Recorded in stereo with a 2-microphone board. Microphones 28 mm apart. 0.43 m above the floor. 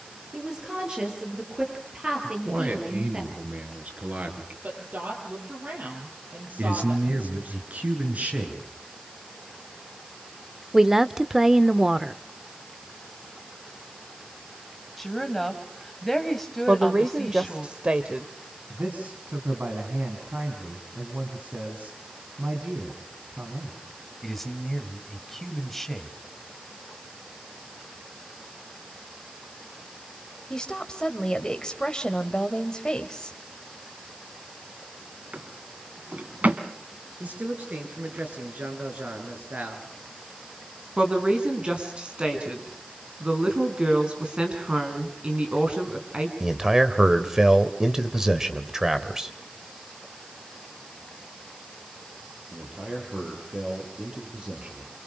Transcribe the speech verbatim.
He was conscious of the quick passing Quiet feeling that... man was colliding. But Dot looked around and saw it is nearly a Cuban shape. We love to play in the water. Sure enough, there he stood well, the on reason the seashore. Just stated. This took her by the hand kindly, as one who says, "My dear, come in." It is nearly a Cuban shape. He stopped suddenly at the expression on Belvane's face. He still abstained from addressing Jean Valjean as thou. For the reason just stated, the little girls were sent home in the autumn of eight... The entire herd fell into the possession of the trappers. The entire herd fell into the possession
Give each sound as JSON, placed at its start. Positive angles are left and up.
{"t": 0.3, "sound": "a woman speaking", "side_deg": -30, "distance_m": 7.5}
{"t": 2.2, "sound": "a man speaking", "side_deg": -60, "distance_m": 5.0}
{"t": 4.6, "sound": "a woman speaking", "side_deg": -85, "distance_m": 9.0}
{"t": 6.6, "sound": "a man speaking", "side_deg": -65, "distance_m": 5.5}
{"t": 10.7, "sound": "a woman speaking", "side_deg": -15, "distance_m": 0.8}
{"t": 15.0, "sound": "a woman speaking", "side_deg": 0, "distance_m": 3.0}
{"t": 16.7, "sound": "a woman speaking", "side_deg": -40, "distance_m": 1.4}
{"t": 18.7, "sound": "a man speaking", "side_deg": -75, "distance_m": 4.0}
{"t": 24.2, "sound": "a man speaking", "side_deg": 5, "distance_m": 3.0}
{"t": 30.5, "sound": "a woman speaking", "side_deg": 25, "distance_m": 1.8}
{"t": 35.3, "sound": "a drawer", "side_deg": -70, "distance_m": 2.5}
{"t": 37.2, "sound": "a man speaking", "side_deg": -80, "distance_m": 6.0}
{"t": 41.0, "sound": "a woman speaking", "side_deg": -35, "distance_m": 5.0}
{"t": 46.4, "sound": "a man speaking", "side_deg": -20, "distance_m": 2.5}
{"t": 52.5, "sound": "a man speaking", "side_deg": -35, "distance_m": 8.5}